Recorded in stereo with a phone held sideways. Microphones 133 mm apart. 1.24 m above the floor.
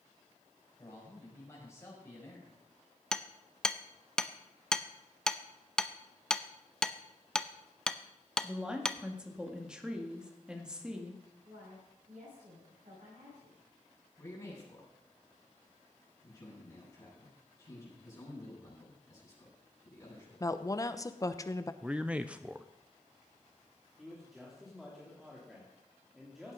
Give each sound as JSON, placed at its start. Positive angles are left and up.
{"t": 0.8, "sound": "a man speaking", "side_deg": 20, "distance_m": 6.5}
{"t": 3.1, "sound": "hammering", "side_deg": 5, "distance_m": 0.6}
{"t": 8.4, "sound": "a woman speaking", "side_deg": -5, "distance_m": 1.8}
{"t": 11.4, "sound": "a woman speaking", "side_deg": -90, "distance_m": 10.0}
{"t": 14.2, "sound": "a man speaking", "side_deg": 25, "distance_m": 8.0}
{"t": 20.4, "sound": "a woman speaking", "side_deg": 25, "distance_m": 0.9}
{"t": 21.8, "sound": "a man speaking", "side_deg": -10, "distance_m": 0.5}
{"t": 24.0, "sound": "a man speaking", "side_deg": -5, "distance_m": 2.5}